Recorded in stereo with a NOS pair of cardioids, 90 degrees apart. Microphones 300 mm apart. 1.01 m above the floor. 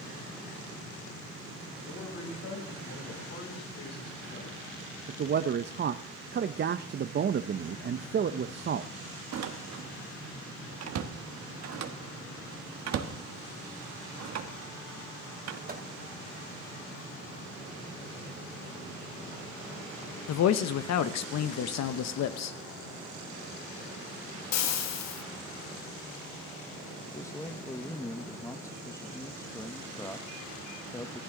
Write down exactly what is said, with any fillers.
If the weather is hot, cut a gash to the bone of the meat and fill it with salt. The voices without explained their soundless lips. This way, the union did not sufficiently turn the truck, felt the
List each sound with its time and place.
1.9 s a man speaking: 55° left, 7 m
5.1 s a man speaking: 40° right, 0.7 m
9.3 s a door slam: 60° right, 1.3 m
15.7 s a microwave: 30° right, 2.5 m
20.3 s a man speaking: 60° left, 0.8 m
24.5 s frying: 60° left, 1.0 m
27.1 s a man speaking: 10° left, 1.0 m